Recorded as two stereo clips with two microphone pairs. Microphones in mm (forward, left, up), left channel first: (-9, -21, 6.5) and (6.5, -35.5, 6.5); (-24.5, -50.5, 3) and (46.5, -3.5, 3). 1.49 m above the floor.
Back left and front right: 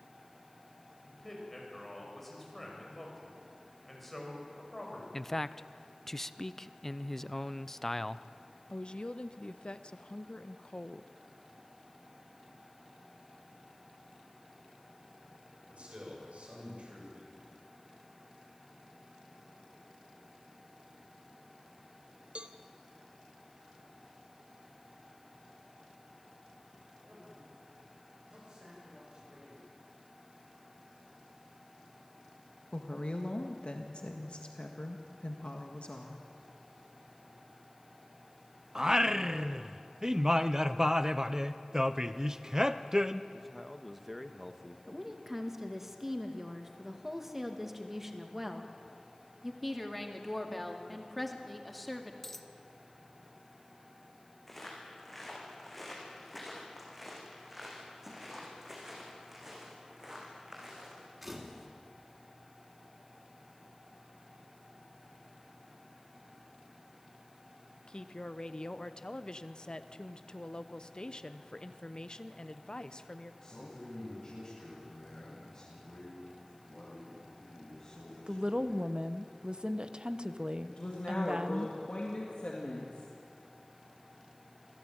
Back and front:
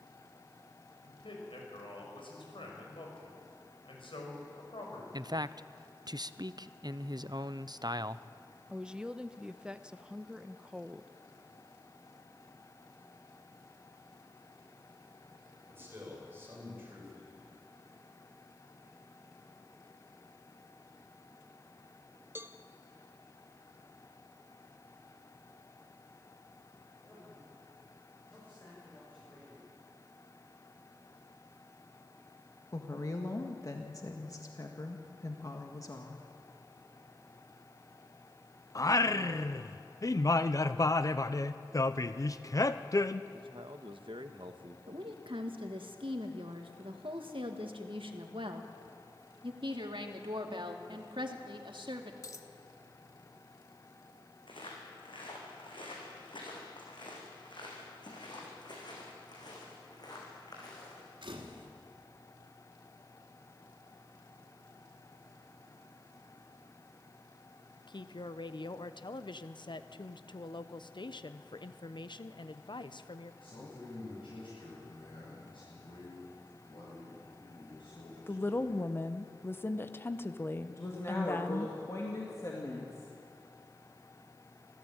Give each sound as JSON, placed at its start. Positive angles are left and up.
{"t": 1.0, "sound": "a man speaking", "azimuth_deg": -140, "distance_m": 6.0}
{"t": 5.1, "sound": "a man speaking", "azimuth_deg": 60, "distance_m": 0.6}
{"t": 8.7, "sound": "a woman speaking", "azimuth_deg": 110, "distance_m": 0.8}
{"t": 15.7, "sound": "a man speaking", "azimuth_deg": -30, "distance_m": 7.5}
{"t": 22.4, "sound": "a cowbell", "azimuth_deg": -30, "distance_m": 0.9}
{"t": 27.0, "sound": "a man speaking", "azimuth_deg": -80, "distance_m": 7.0}
{"t": 32.7, "sound": "a woman speaking", "azimuth_deg": 165, "distance_m": 1.6}
{"t": 38.8, "sound": "singing", "azimuth_deg": -100, "distance_m": 0.7}
{"t": 43.3, "sound": "a man speaking", "azimuth_deg": 45, "distance_m": 1.4}
{"t": 44.9, "sound": "a woman speaking", "azimuth_deg": 35, "distance_m": 2.0}
{"t": 49.6, "sound": "a woman speaking", "azimuth_deg": 50, "distance_m": 2.5}
{"t": 52.2, "sound": "a dropped coin", "azimuth_deg": -160, "distance_m": 1.2}
{"t": 54.5, "sound": "footsteps", "azimuth_deg": -145, "distance_m": 5.5}
{"t": 61.2, "sound": "a camera shutter", "azimuth_deg": 40, "distance_m": 3.0}
{"t": 67.9, "sound": "a woman speaking", "azimuth_deg": -170, "distance_m": 0.9}
{"t": 73.4, "sound": "a man speaking", "azimuth_deg": -160, "distance_m": 9.0}
{"t": 78.3, "sound": "a woman speaking", "azimuth_deg": -85, "distance_m": 1.0}
{"t": 80.7, "sound": "a woman speaking", "azimuth_deg": 160, "distance_m": 2.5}